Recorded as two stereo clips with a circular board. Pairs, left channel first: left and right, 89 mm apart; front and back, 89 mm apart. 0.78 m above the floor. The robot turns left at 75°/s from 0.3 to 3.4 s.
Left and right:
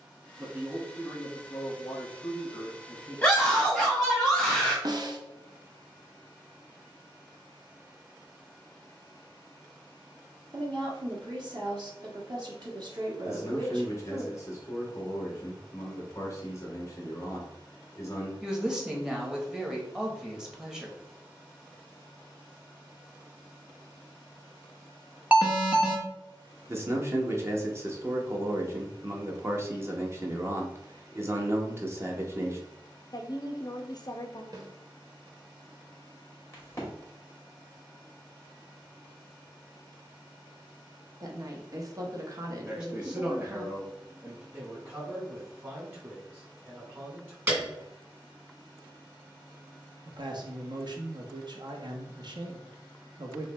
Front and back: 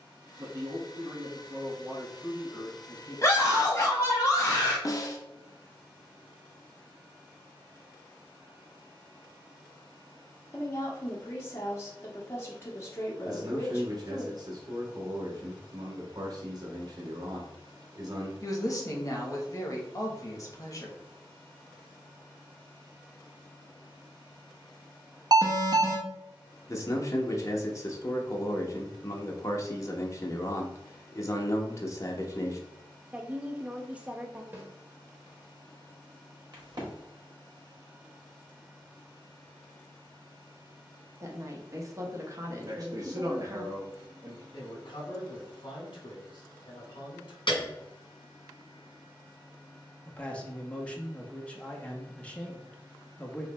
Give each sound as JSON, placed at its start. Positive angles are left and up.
{"t": 0.4, "sound": "a man speaking", "azimuth_deg": -145, "distance_m": 1.5}
{"t": 3.2, "sound": "a scream", "azimuth_deg": 15, "distance_m": 1.2}
{"t": 4.8, "sound": "a snare drum", "azimuth_deg": -50, "distance_m": 0.6}
{"t": 10.5, "sound": "a woman speaking", "azimuth_deg": -60, "distance_m": 1.6}
{"t": 13.2, "sound": "a man speaking", "azimuth_deg": 140, "distance_m": 1.2}
{"t": 18.4, "sound": "a woman speaking", "azimuth_deg": -10, "distance_m": 1.1}
{"t": 25.3, "sound": "an alarm", "azimuth_deg": -160, "distance_m": 0.9}
{"t": 26.7, "sound": "a man speaking", "azimuth_deg": -40, "distance_m": 0.8}
{"t": 33.1, "sound": "a woman speaking", "azimuth_deg": 110, "distance_m": 0.6}
{"t": 34.5, "sound": "a snare drum", "azimuth_deg": -120, "distance_m": 1.3}
{"t": 36.5, "sound": "a crack", "azimuth_deg": 145, "distance_m": 2.0}
{"t": 41.2, "sound": "a woman speaking", "azimuth_deg": -130, "distance_m": 0.9}
{"t": 42.6, "sound": "a man speaking", "azimuth_deg": -165, "distance_m": 0.8}
{"t": 44.5, "sound": "a man speaking", "azimuth_deg": -30, "distance_m": 2.0}
{"t": 47.5, "sound": "a piano", "azimuth_deg": -30, "distance_m": 2.0}
{"t": 50.0, "sound": "a man speaking", "azimuth_deg": -75, "distance_m": 0.9}